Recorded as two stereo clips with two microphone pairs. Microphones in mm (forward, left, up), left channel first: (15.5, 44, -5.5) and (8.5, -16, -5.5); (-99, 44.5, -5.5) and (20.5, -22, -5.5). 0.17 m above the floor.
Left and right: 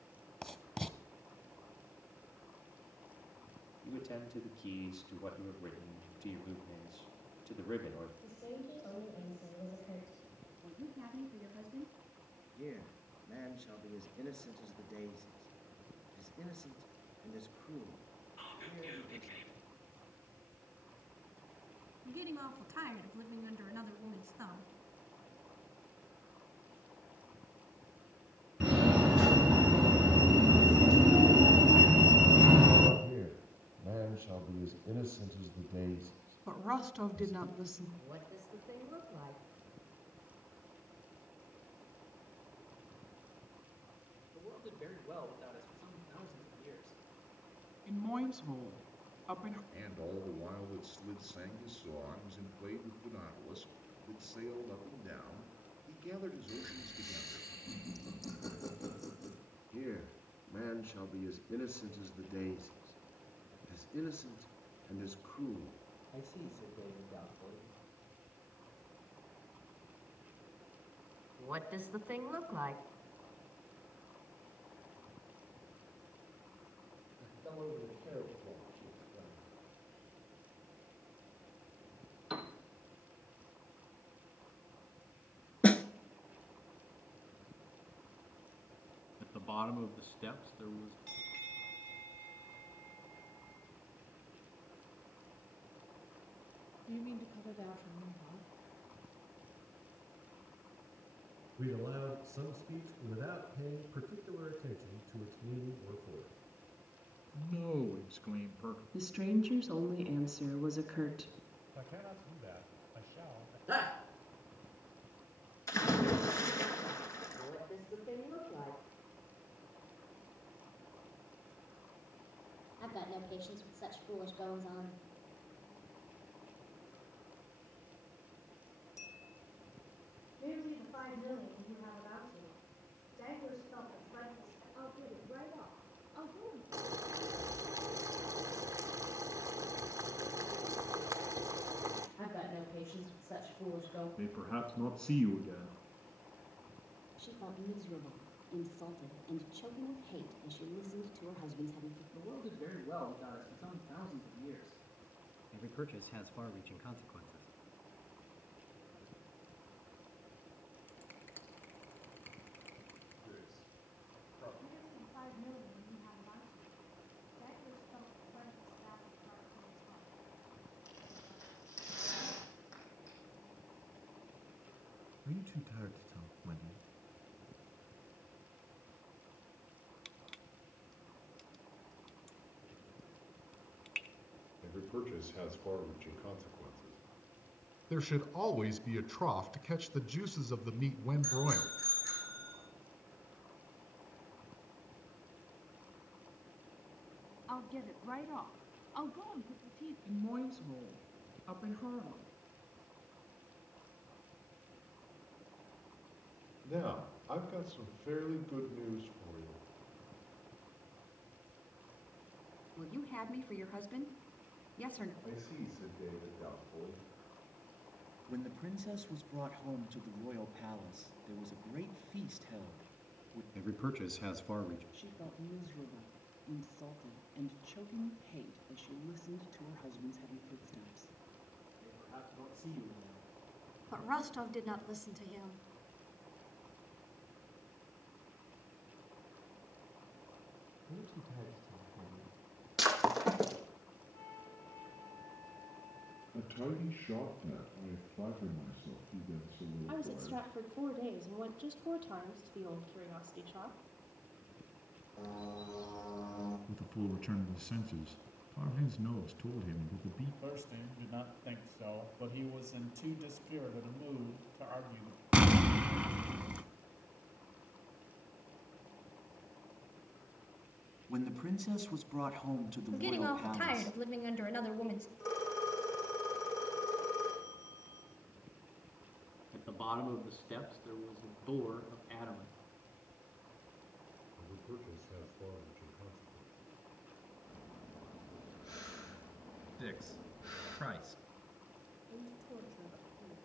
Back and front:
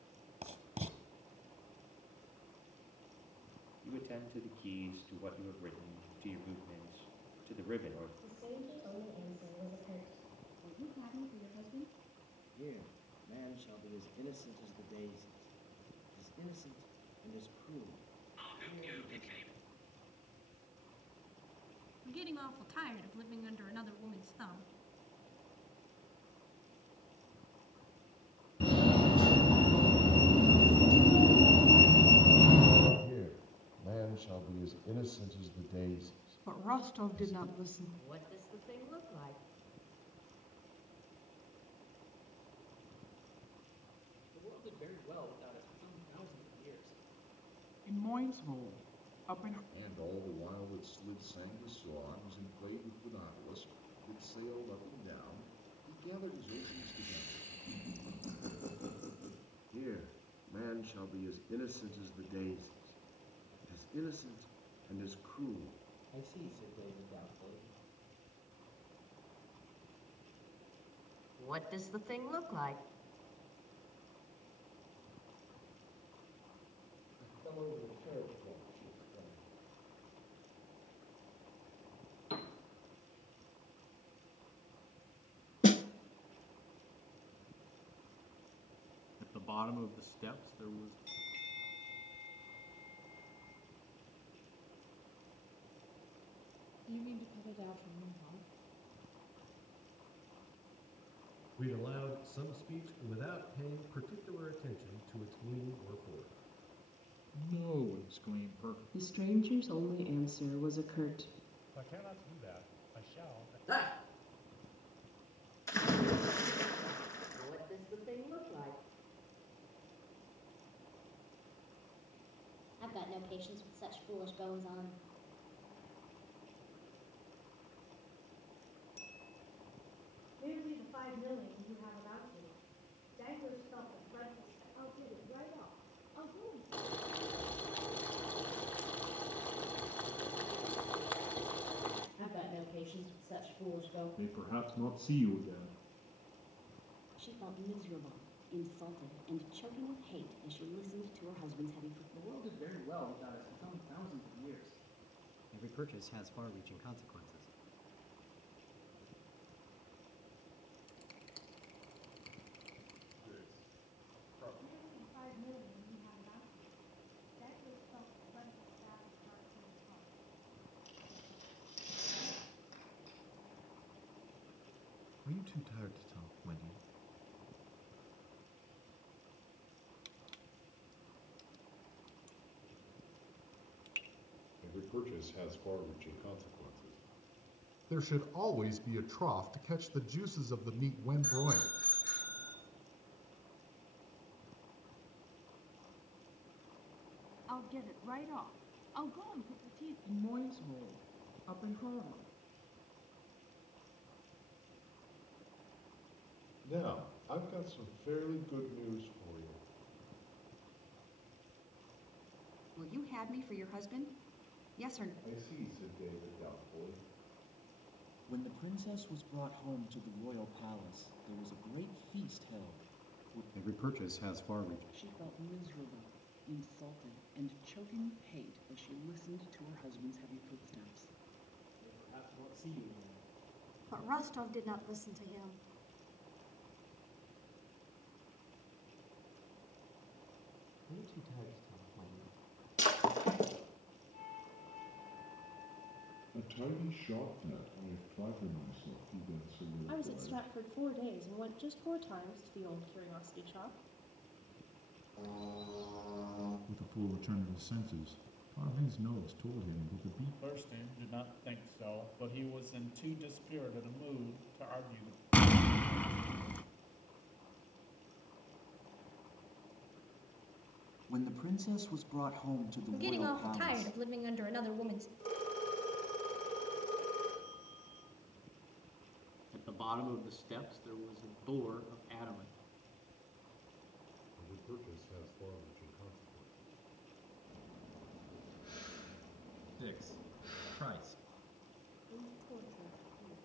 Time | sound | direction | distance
0.4 | writing | 10° left | 1.1 m
3.8 | a man speaking | 75° left | 3.5 m
8.2 | a woman speaking | 50° left | 7.5 m
10.6 | a woman speaking | 165° right | 2 m
12.6 | a man speaking | 160° left | 3 m
18.4 | whispering | 70° left | 3.5 m
22.1 | a woman speaking | 110° right | 1.6 m
28.6 | a fire alarm | 175° right | 4 m
33.0 | a man speaking | 150° right | 6 m
36.5 | a woman speaking | 160° right | 1.4 m
38.0 | a woman speaking | 135° right | 5.5 m
44.3 | a man speaking | 160° left | 4.5 m
47.9 | a woman speaking | 165° right | 1.1 m
49.7 | a man speaking | 175° right | 3 m
56.5 | laughter | 75° left | 5.5 m
59.7 | a man speaking | 85° left | 2 m
66.1 | a man speaking | 115° left | 5.5 m
71.4 | a woman speaking | 125° right | 1.6 m
77.2 | a man speaking | 175° right | 6 m
82.3 | a piano | straight behind | 2.5 m
85.6 | a snare drum | 145° left | 0.6 m
89.2 | a man speaking | 110° left | 1.1 m
91.1 | a bell | 160° left | 7.5 m
96.9 | a woman speaking | 110° left | 3 m
101.6 | a man speaking | 140° right | 6 m
107.3 | a man speaking | 150° left | 1.6 m
108.9 | a woman speaking | straight behind | 2 m
111.8 | a man speaking | 145° right | 6.5 m
113.7 | a shout | 145° right | 2 m
115.7 | a splash | 90° left | 1.5 m
117.4 | a woman speaking | 60° left | 4 m
122.8 | a woman speaking | 65° left | 5 m
129.0 | a bell | 110° left | 3 m
130.4 | a woman speaking | 75° left | 7.5 m
134.7 | a woman speaking | 165° left | 3.5 m
136.7 | boiling | 135° right | 1.2 m
142.2 | a woman speaking | 125° left | 8.5 m
144.2 | a man speaking | 150° left | 1.7 m
147.2 | a woman speaking | 60° left | 3.5 m
152.1 | a man speaking | 90° left | 4 m
155.5 | a man speaking | 115° left | 1.2 m
160.9 | a finger snap | 125° left | 2 m
163.2 | a man speaking | 75° left | 7 m
164.6 | a woman speaking | 85° left | 9 m
170.8 | tearing paper | 115° left | 8 m
175.2 | a man speaking | 110° right | 1.4 m
180.1 | crushing | 5° left | 0.6 m
184.6 | a man speaking | 155° left | 4.5 m
187.9 | a man speaking | 10° right | 1.1 m
191.2 | a bicycle bell | 95° left | 6 m
197.5 | a woman speaking | 65° left | 1.1 m
200.1 | a woman speaking | 170° left | 1.7 m
206.6 | a man speaking | straight behind | 4.5 m
212.8 | a woman speaking | 55° left | 1.6 m
215.2 | a man speaking | 95° left | 8.5 m
218.3 | a man speaking | 170° right | 2 m
223.6 | a man speaking | 165° left | 1.3 m
224.9 | a woman speaking | 65° left | 2.5 m
231.8 | a man speaking | 150° left | 9.5 m
233.9 | a woman speaking | 5° right | 1.0 m
240.9 | a man speaking | 160° right | 7 m
242.8 | breaking glass | 175° left | 3 m
244.1 | a flute | 135° left | 4 m
246.3 | a man speaking | 140° left | 3 m
249.9 | a woman speaking | 160° right | 4 m
255.2 | a bird | 90° left | 2.5 m
256.7 | a man speaking | 10° left | 1.5 m
260.4 | a man speaking | 140° right | 3.5 m
265.3 | an explosion | 150° right | 0.7 m
271.1 | a man speaking | straight behind | 1.7 m
272.9 | a woman speaking | 35° left | 2.5 m
275.2 | a phone ringing | 105° left | 7.5 m
279.5 | a man speaking | 65° left | 1.4 m
284.4 | a man speaking | 155° right | 4 m
287.5 | breathing | 95° left | 5.5 m
289.8 | a man speaking | 20° left | 1.7 m
292.1 | a woman speaking | straight behind | 9 m